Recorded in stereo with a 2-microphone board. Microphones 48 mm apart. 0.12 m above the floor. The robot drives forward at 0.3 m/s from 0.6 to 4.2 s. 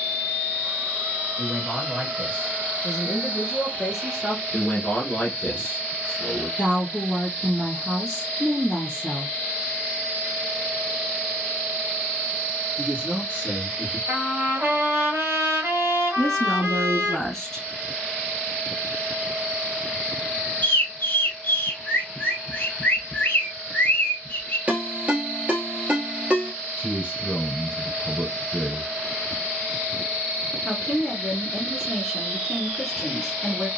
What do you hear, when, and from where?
1.4 s a man speaking: 30° right (ahead or behind), 1.9 m
2.8 s a woman speaking: 5° left (ahead or behind), 1.7 m; by 4.4 s centre (ahead or behind), 2.0 m
4.5 s a man speaking: 15° left (ahead or behind), 1.2 m
6.6 s a woman speaking: 20° left (ahead or behind), 2.0 m
12.8 s a man speaking: 10° right (ahead or behind), 2.0 m
14.1 s a trumpet: 65° right (ahead or behind), 1.1 m
16.2 s a woman speaking: 10° left (ahead or behind), 1.1 m
20.6 s a bird: 35° left (ahead or behind), 1.5 m
24.7 s a ringtone: 25° right (ahead or behind), 1.4 m
26.8 s a man speaking: 35° right (ahead or behind), 1.5 m
30.6 s a woman speaking: centre (ahead or behind), 1.4 m